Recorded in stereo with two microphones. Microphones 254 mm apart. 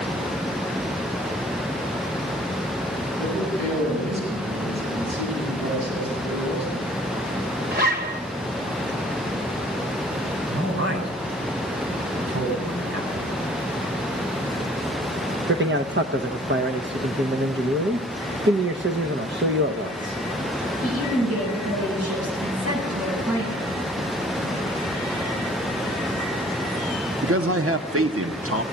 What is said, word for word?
Stripping out a cup doesn't require any human ingenuity. Give me your scissors and I'll show you at once. He even gave the ladyship's consent to the appointment. Because I have faith in you, Tom.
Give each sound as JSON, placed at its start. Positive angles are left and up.
{"t": 3.2, "sound": "a man speaking", "side_deg": -75, "distance_m": 8.5}
{"t": 7.7, "sound": "a zipper", "side_deg": -35, "distance_m": 1.1}
{"t": 10.5, "sound": "a man speaking", "side_deg": -70, "distance_m": 5.0}
{"t": 15.5, "sound": "a man speaking", "side_deg": -45, "distance_m": 0.7}
{"t": 20.8, "sound": "a woman speaking", "side_deg": -65, "distance_m": 9.0}
{"t": 27.2, "sound": "a man speaking", "side_deg": -55, "distance_m": 0.7}